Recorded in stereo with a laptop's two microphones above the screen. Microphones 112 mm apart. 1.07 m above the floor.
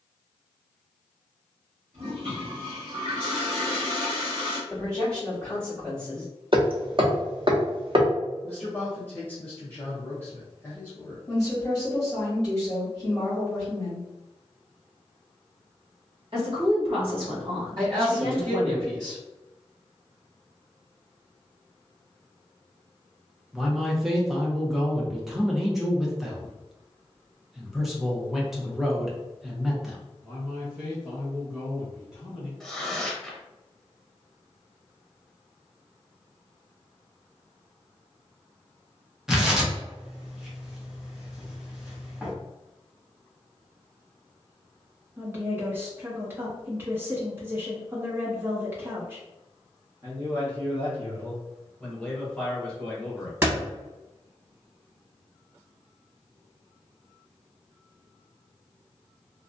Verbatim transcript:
The projection of consequences. Mister Moffat takes Mister John Rokesmith at his word. When Sir Percival saw him do so, he marvelled what he meant. As the cooling process went on, I asked him to, to give wonder, me a piece. By my faith, I will go and become an angel with them. And Percival went to the road and met them. By my faith, I will go and become an angel. Diego struggled up into a sitting position on the red velvet couch. I knew I'd hear that yodel when the wave of fire was going over him.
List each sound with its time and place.
1.9 s a toilet flushing: 55° right (ahead or behind), 1.3 m
4.7 s a man speaking: 10° left (ahead or behind), 1.5 m
6.5 s hammering: 50° right (ahead or behind), 0.7 m
8.4 s a man speaking: 15° left (ahead or behind), 0.6 m
11.3 s a woman speaking: 5° left (ahead or behind), 1.6 m
16.3 s a woman speaking: 50° right (ahead or behind), 1.2 m
17.8 s a man speaking: 40° right (ahead or behind), 1.6 m
23.5 s a man speaking: centre (ahead or behind), 0.5 m
30.2 s a man speaking: 5° right (ahead or behind), 1.0 m
32.6 s tearing paper: 5° left (ahead or behind), 0.7 m
39.3 s tearing paper: 5° right (ahead or behind), 0.6 m
45.2 s a woman speaking: 20° right (ahead or behind), 0.6 m
50.0 s a man speaking: 20° right (ahead or behind), 1.1 m
51.8 s a man speaking: 10° left (ahead or behind), 0.8 m
53.4 s a door slam: 25° right (ahead or behind), 1.0 m